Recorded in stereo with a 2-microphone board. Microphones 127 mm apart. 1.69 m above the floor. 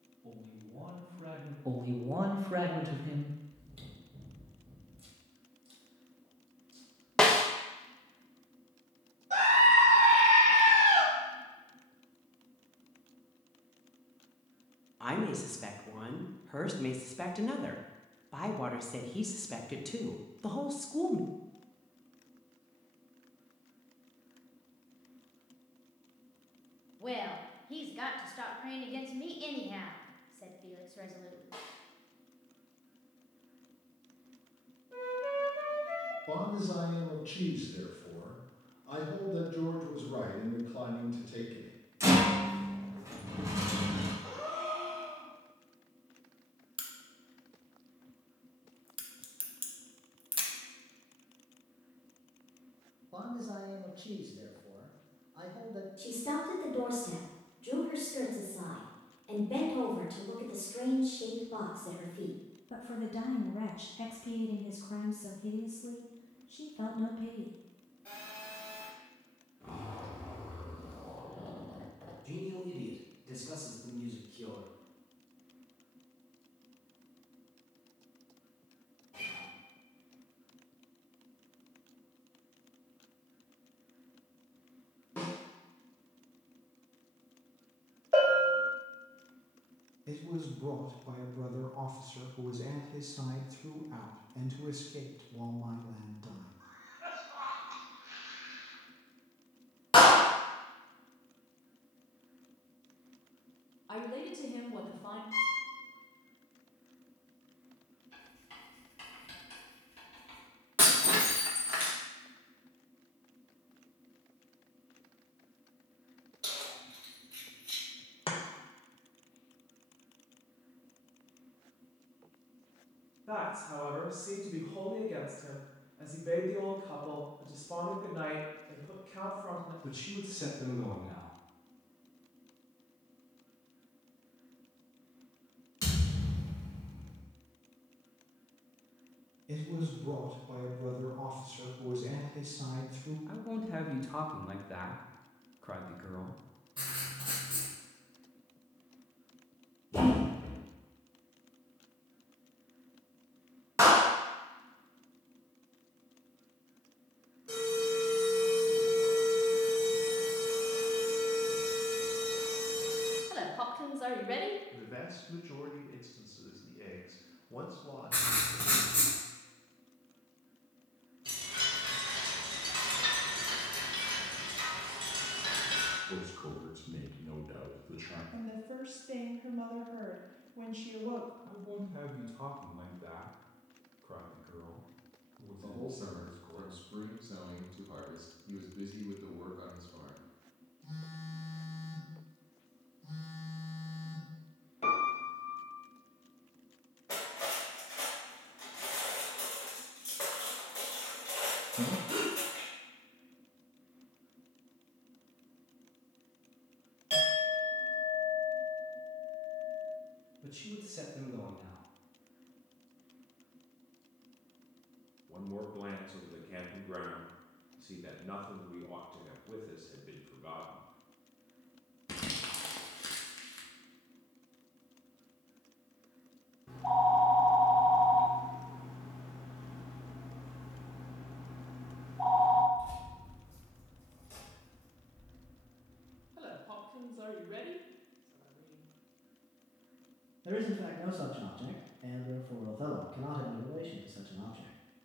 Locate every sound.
0.2 s a man speaking: 60° right (ahead or behind), 1.2 m
1.6 s a man speaking: 25° right (ahead or behind), 0.5 m
3.5 s chewing: 50° right (ahead or behind), 0.9 m
7.2 s a snare drum: 5° left (ahead or behind), 0.5 m
9.3 s a scream: 75° right (ahead or behind), 0.8 m
15.0 s a woman speaking: centre (ahead or behind), 0.5 m
27.0 s a woman speaking: 5° left (ahead or behind), 0.7 m
31.5 s a snare drum: 30° left (ahead or behind), 1.5 m
34.9 s a flute: 15° right (ahead or behind), 1.0 m
36.3 s a man speaking: 75° left (ahead or behind), 1.1 m
42.0 s a rattle: 25° right (ahead or behind), 0.7 m
44.2 s a gasp: 5° left (ahead or behind), 1.5 m
46.8 s a crack: 45° right (ahead or behind), 0.5 m
53.1 s a man speaking: 35° right (ahead or behind), 0.7 m
56.0 s a woman speaking: 50° left (ahead or behind), 1.7 m
62.7 s a woman speaking: 65° left (ahead or behind), 0.5 m
68.0 s a phone buzzing: 10° left (ahead or behind), 1.4 m
69.6 s a zipper: 10° left (ahead or behind), 1.3 m
72.2 s a man speaking: 20° left (ahead or behind), 1.8 m
79.1 s a guitar: 80° left, 2 m
85.2 s a snare drum: 15° left (ahead or behind), 1.0 m
88.1 s a bell: 20° right (ahead or behind), 1.7 m
90.1 s a man speaking: 30° right (ahead or behind), 0.5 m
96.6 s a cough: 25° right (ahead or behind), 0.7 m
99.9 s a clap: 40° left (ahead or behind), 0.8 m
103.9 s a woman speaking: 35° left (ahead or behind), 0.9 m
105.3 s a violin: 25° left (ahead or behind), 0.7 m
108.1 s writing: 55° left (ahead or behind), 1.8 m
110.8 s breaking glass: 15° right (ahead or behind), 1.2 m
116.4 s keys jangling: 30° right (ahead or behind), 1.1 m
118.3 s chopping: 45° left (ahead or behind), 0.6 m
123.3 s a woman speaking: centre (ahead or behind), 0.9 m
129.8 s a man speaking: 35° left (ahead or behind), 1.4 m
135.8 s a thud: 30° left (ahead or behind), 2.0 m
139.5 s a man speaking: 70° right (ahead or behind), 1.2 m
143.3 s a man speaking: 5° left (ahead or behind), 0.6 m
146.8 s writing: 40° right (ahead or behind), 1.0 m
149.9 s a thud: 25° left (ahead or behind), 1.4 m
153.8 s a clap: 25° right (ahead or behind), 0.9 m
157.5 s an alarm: 10° left (ahead or behind), 1.3 m
163.3 s a woman speaking: centre (ahead or behind), 0.8 m
164.7 s a man speaking: 20° left (ahead or behind), 0.6 m
168.1 s writing: 15° left (ahead or behind), 0.8 m
171.2 s a chime: 40° right (ahead or behind), 0.8 m
176.1 s a man speaking: 20° right (ahead or behind), 0.8 m
178.3 s a woman speaking: 85° right, 0.7 m
181.4 s a man speaking: 40° right (ahead or behind), 0.8 m
185.6 s a man speaking: 40° right (ahead or behind), 0.7 m
190.8 s a phone buzzing: 45° left (ahead or behind), 1.8 m
194.8 s a piano: 60° left (ahead or behind), 0.7 m
197.1 s cutlery clinking: 25° left (ahead or behind), 1.2 m
201.8 s breathing: 45° right (ahead or behind), 0.5 m
207.1 s a clink: 55° left (ahead or behind), 1.4 m
210.4 s a man speaking: 25° right (ahead or behind), 0.8 m
215.3 s a man speaking: 10° right (ahead or behind), 0.5 m
222.1 s crumpling: 30° left (ahead or behind), 0.6 m
226.7 s a phone ringing: centre (ahead or behind), 0.8 m
232.7 s keys jangling: 15° left (ahead or behind), 1.1 m
236.4 s a woman speaking: 35° right (ahead or behind), 0.6 m
240.4 s a man speaking: 45° right (ahead or behind), 0.6 m